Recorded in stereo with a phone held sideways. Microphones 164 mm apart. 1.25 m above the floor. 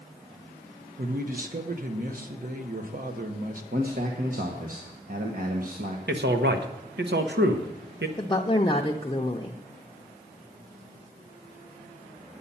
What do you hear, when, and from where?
1.0 s a man speaking: 55° right (ahead or behind), 1.0 m
3.7 s a man speaking: 60° right (ahead or behind), 1.2 m
6.1 s a man speaking: 85° right, 1.0 m
8.2 s a woman speaking: 25° left (ahead or behind), 0.6 m